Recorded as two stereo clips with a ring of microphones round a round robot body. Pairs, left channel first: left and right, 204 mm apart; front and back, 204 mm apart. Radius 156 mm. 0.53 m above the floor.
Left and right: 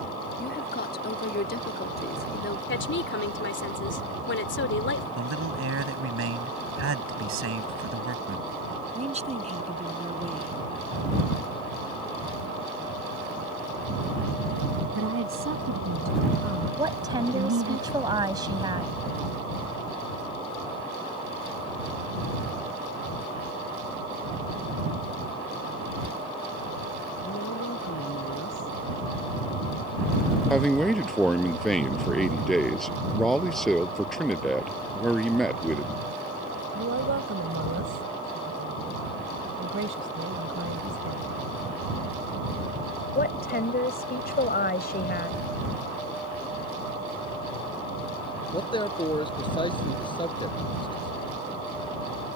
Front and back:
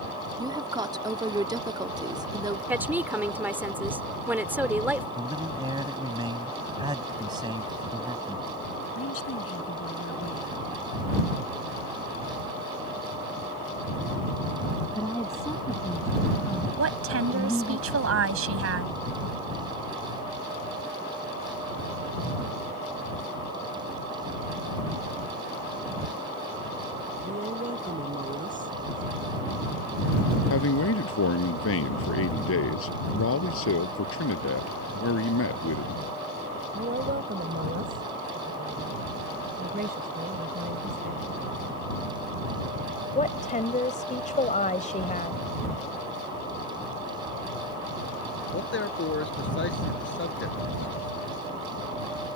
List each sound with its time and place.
0.4 s a woman speaking: 115° left
2.7 s a woman speaking: 100° left
5.2 s a man speaking: 105° right
8.9 s a woman speaking: 30° right
14.9 s a woman speaking: 80° right
16.8 s a woman speaking: 165° right
27.2 s a woman speaking: 130° left
30.5 s a man speaking: straight ahead
36.8 s a woman speaking: 125° right
43.1 s a woman speaking: 50° left
48.5 s a man speaking: 25° left